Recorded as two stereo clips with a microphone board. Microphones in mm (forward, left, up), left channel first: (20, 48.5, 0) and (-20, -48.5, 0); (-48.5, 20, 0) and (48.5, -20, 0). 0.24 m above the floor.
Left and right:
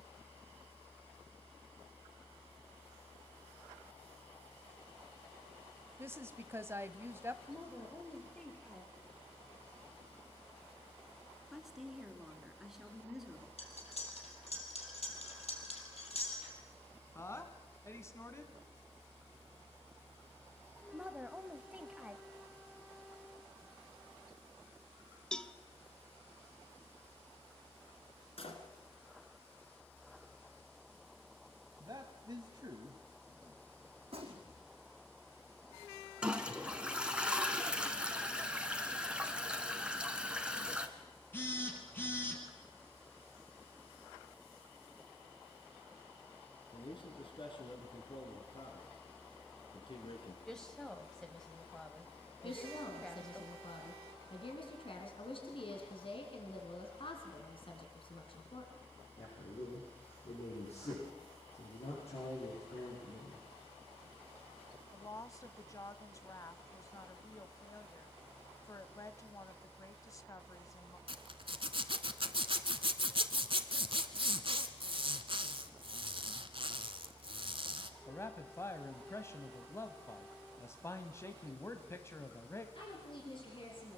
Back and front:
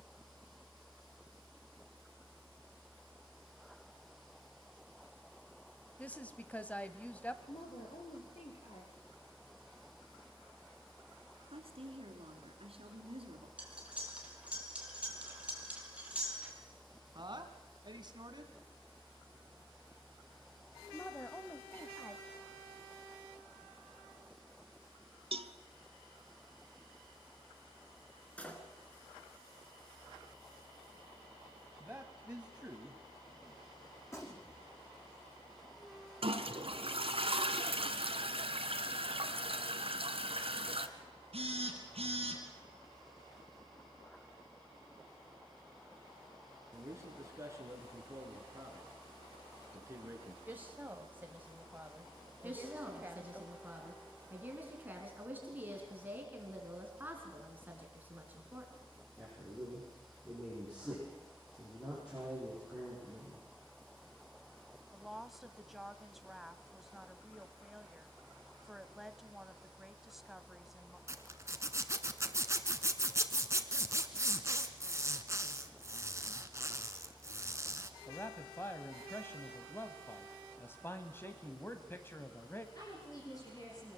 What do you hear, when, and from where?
6.0 s a woman speaking: 145° right, 1.1 m
7.5 s a woman speaking: 150° left, 4.5 m
11.5 s a woman speaking: 25° right, 3 m
13.6 s cutlery clinking: 55° left, 4 m
17.1 s a woman speaking: 10° left, 2.0 m
20.9 s a woman speaking: 170° right, 1.0 m
25.3 s a cowbell: 15° right, 0.7 m
28.4 s a door slam: 80° left, 2.5 m
31.8 s a man speaking: 90° right, 1.7 m
34.0 s a gunshot: 140° right, 5 m
36.2 s a toilet flushing: 30° right, 1.4 m
41.3 s a phone buzzing: 5° right, 3 m
46.7 s a man speaking: 35° left, 3.5 m
50.5 s a woman speaking: 5° right, 1.6 m
52.4 s a woman speaking: 50° left, 3.5 m
59.2 s a man speaking: 80° left, 8 m
64.9 s a woman speaking: 65° left, 1.0 m
71.1 s a zipper: 85° right, 1.2 m
78.1 s a man speaking: 110° left, 1.2 m
82.8 s a woman speaking: 105° left, 5 m